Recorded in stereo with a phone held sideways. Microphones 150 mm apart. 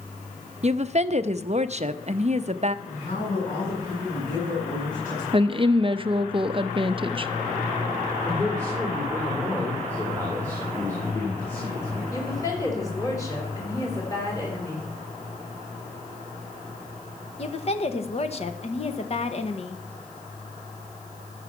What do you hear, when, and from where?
0.6 s a woman speaking: 45° right (ahead or behind), 0.6 m
2.9 s a man speaking: 50° left (ahead or behind), 6.5 m
5.3 s a woman speaking: 35° right (ahead or behind), 0.6 m
8.2 s a man speaking: 15° left (ahead or behind), 3 m
12.1 s a woman speaking: 20° left (ahead or behind), 5 m
17.4 s a woman speaking: 45° left (ahead or behind), 1.1 m